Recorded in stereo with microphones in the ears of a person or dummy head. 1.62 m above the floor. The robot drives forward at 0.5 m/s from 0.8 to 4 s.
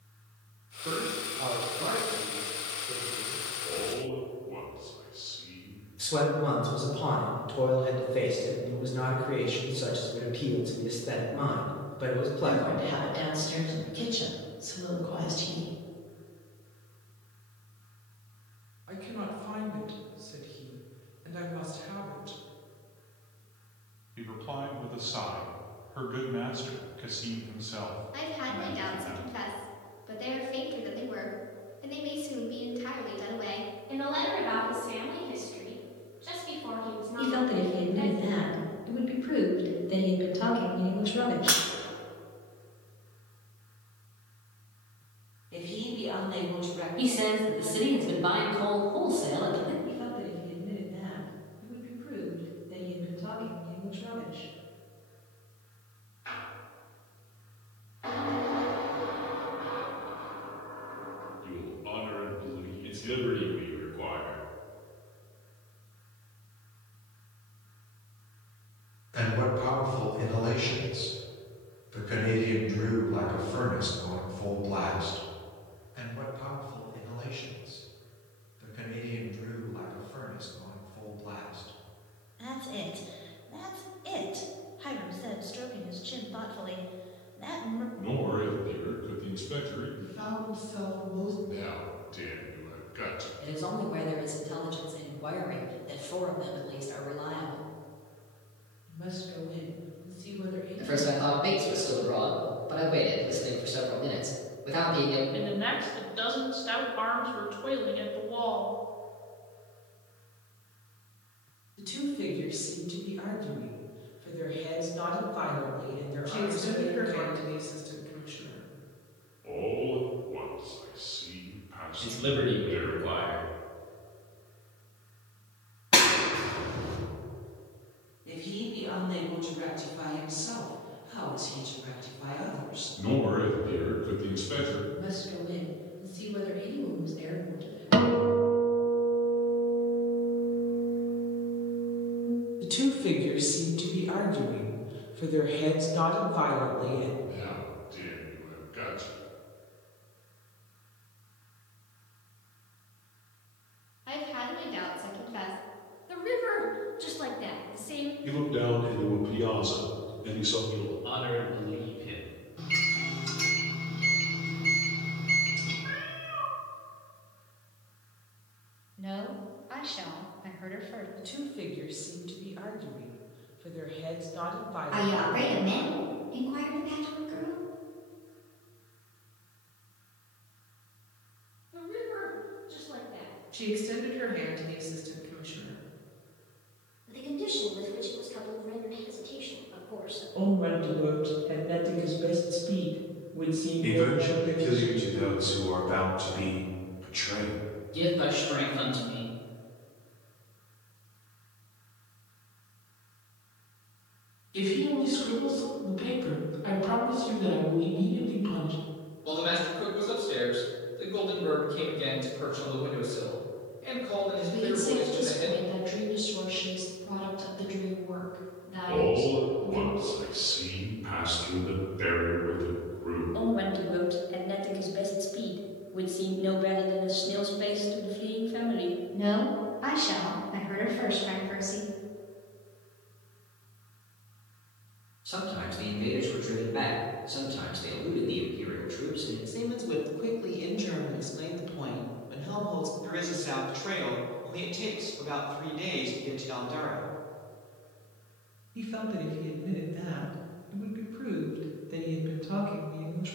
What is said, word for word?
First, I'll try to all at once I see. Sweat once was upon it, toil had defaced it, and it was not a creation such as would appeal to the aesthetic mind, but it was pleasant. We're going to have it downstairs in the kitchen, soliloquized he. I cannot find it, said he, and I must have it. He replied with a sigh, her good master, Cassim himself. I've had my doubts, I confess, but they are fainter than they were, and they may soon be entirely done away. In a letter about his family history, just before he was not... He felt that if he admitted that, it would be proved that he had been talking meaningless rubbish. If he be unable to recognize... He says that the city has been buying coal wholesale at the... He felt that if he admitted that, it would be proved that he had been talking meaningless rubbish. Your honor and belief, it's liberty we require. And what powerful inhalations. The Canadian drew like a furnace going full blast. And what powerful inhalations. The Canadian drew like a furnace going full blast. That's it. That's it, Hiram said, stroking his chin thoughtfully. That mur- Nor, it appeared, could the inspector he found himself most... Now, damn you, I've got to. It is only where there is intelligence and inquiry that four of them at least are reliable. You must go in and see whether... At first I thought Bates was still abroad, but I waited, listening for several minutes, without being able... In the next, a dozen stout arms were toiling at the wall. The two figures seemed to be arguing, for their heads nodded violently and their she arms extended her hand to the assistant commissioner. All at once I see past... It's liberty we require. If he be unable to rectify himself, how is he to rectify others? Nor, it appeared, could the inspector... Must go in and see whether anyone was there and The two figures seemed to be arguing, for their heads nodded violently and... Now, damn you, I've got you. I've had my doubts, I confess. The river, just like that, the same... He looked down into a piazza, and he saw you'll honor and believe him. No, I shall. I heard her first. The two figures seemed to be arguing, for their heads nodded violently. Are you afraid of men? Inquired the patchwork girl. The river, just like that. She extended her hand to the assistant commissioner. The condition with which it was coupled rendered hesitation, of course. Onwenteboot had met at his best speed, would seem... A virtue peculiar to those who are about to be betrayed. Give thy strength unto me. If he only scribbles on the paper, I promise you that I will immediately punish him. While the master cook was upstairs, the golden bird came again to perch on the windowsill, and called in his clear voice to the head. That dream distortion is the product of the dream work. That all at once I see pass through the barrier with a groove. Onwenteboot, at Netticke's best speed, would seem no better than a snail's pace to the fleeing family. No, I shall. I heard her first, Frank Percy. Sometimes the invaders were driven back, sometimes they eluded the Imperial troops, and Siemens would quickly in German explain the point. When Helmholtz, there is a south trail, only it takes about three days to get to Aldara. He felt that if he admitted that, it would be proved that he had been talking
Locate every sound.
0.8 s a man speaking: 35° right (ahead or behind), 0.5 m; by 3.4 s 15° right (ahead or behind), 1.2 m
3.6 s a man speaking: 90° left, 1.3 m; by 5.9 s 80° left, 1.4 m
6.0 s a man speaking: 30° left (ahead or behind), 0.6 m
12.4 s a woman speaking: 60° left (ahead or behind), 1.5 m
18.9 s a woman speaking: 55° right (ahead or behind), 0.8 m
24.2 s a man speaking: 10° right (ahead or behind), 0.7 m
28.1 s a woman speaking: 70° left (ahead or behind), 0.8 m
33.9 s a woman speaking: 10° right (ahead or behind), 1.0 m
37.2 s a woman speaking: 55° left (ahead or behind), 1.1 m
41.5 s breaking glass: 10° right (ahead or behind), 0.9 m
45.5 s a woman speaking: 30° left (ahead or behind), 1.0 m
47.0 s a woman speaking: 30° right (ahead or behind), 0.8 m
49.8 s a woman speaking: 15° left (ahead or behind), 1.4 m
56.2 s a squeak: 15° left (ahead or behind), 1.3 m
61.4 s a man speaking: 70° left (ahead or behind), 0.9 m
62.8 s a man speaking: 40° left (ahead or behind), 1.6 m
69.1 s a man speaking: 75° left (ahead or behind), 1.9 m
75.9 s a man speaking: 60° left (ahead or behind), 1.5 m
82.4 s a woman speaking: 5° left (ahead or behind), 0.7 m
88.0 s a man speaking: 50° left (ahead or behind), 1.5 m
90.0 s a woman speaking: 85° left, 1.8 m
91.4 s a man speaking: 60° left (ahead or behind), 1.1 m
93.4 s a woman speaking: 35° left (ahead or behind), 0.8 m
98.9 s a woman speaking: 75° left (ahead or behind), 2.0 m
100.8 s a man speaking: 75° right (ahead or behind), 0.8 m
105.3 s a woman speaking: 5° left (ahead or behind), 0.6 m
111.8 s a woman speaking: 75° left (ahead or behind), 1.5 m
116.3 s a woman speaking: 50° left (ahead or behind), 0.8 m
119.4 s a man speaking: 5° right (ahead or behind), 1.1 m
122.0 s a man speaking: 70° right (ahead or behind), 0.9 m
125.9 s a clap: 25° left (ahead or behind), 1.2 m
128.2 s a woman speaking: 60° left (ahead or behind), 1.9 m
133.0 s a man speaking: 85° left, 0.9 m
134.9 s a woman speaking: 85° left, 1.9 m
137.9 s a guitar: 65° right (ahead or behind), 1.1 m
142.6 s a woman speaking: 30° left (ahead or behind), 0.8 m
147.2 s a man speaking: 25° left (ahead or behind), 2.0 m
154.1 s a woman speaking: 25° left (ahead or behind), 0.6 m
156.1 s a woman speaking: 45° left (ahead or behind), 0.6 m
158.2 s a man speaking: 30° left (ahead or behind), 1.8 m
160.7 s a man speaking: 15° left (ahead or behind), 1.2 m
162.6 s a microwave: 10° left (ahead or behind), 0.8 m
165.8 s a cat meowing: 15° right (ahead or behind), 1.5 m
169.0 s a woman speaking: 5° right (ahead or behind), 0.6 m
171.2 s a woman speaking: 5° right (ahead or behind), 0.7 m
174.9 s a woman speaking: 45° right (ahead or behind), 0.8 m
181.7 s a woman speaking: 20° left (ahead or behind), 1.1 m
183.5 s a woman speaking: 50° right (ahead or behind), 0.8 m
187.1 s a woman speaking: 10° left (ahead or behind), 1.6 m
190.3 s a woman speaking: 40° right (ahead or behind), 0.5 m
193.8 s a man speaking: 40° left (ahead or behind), 0.9 m
197.9 s a man speaking: 70° left (ahead or behind), 1.2 m
204.5 s a woman speaking: 85° left, 1.6 m
209.2 s a man speaking: 70° left (ahead or behind), 1.8 m
214.5 s a woman speaking: 45° left (ahead or behind), 1.7 m
218.9 s a man speaking: 40° right (ahead or behind), 1.0 m
223.3 s a woman speaking: 65° left (ahead or behind), 0.9 m
229.1 s a woman speaking: 15° left (ahead or behind), 1.1 m
235.2 s a man speaking: 20° left (ahead or behind), 1.9 m
239.5 s a woman speaking: 55° left (ahead or behind), 1.0 m
243.0 s a man speaking: 5° right (ahead or behind), 0.8 m
248.8 s a woman speaking: 55° right (ahead or behind), 0.8 m